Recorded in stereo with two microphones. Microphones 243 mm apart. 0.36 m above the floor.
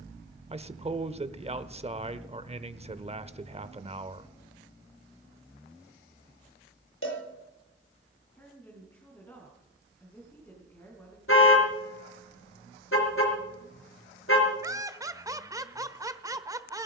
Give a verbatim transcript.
I suppose at the outside our innings had lasted half an hour. Turned and trotted off, as if he didn't care whether...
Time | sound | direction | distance
0.5 | a man speaking | 25° right (ahead or behind) | 0.9 m
7.0 | a cowbell | 60° left (ahead or behind) | 6.5 m
8.3 | a woman speaking | 10° left (ahead or behind) | 3.5 m
11.3 | a car horn | 60° left (ahead or behind) | 3.5 m
14.6 | laughter | 15° right (ahead or behind) | 1.1 m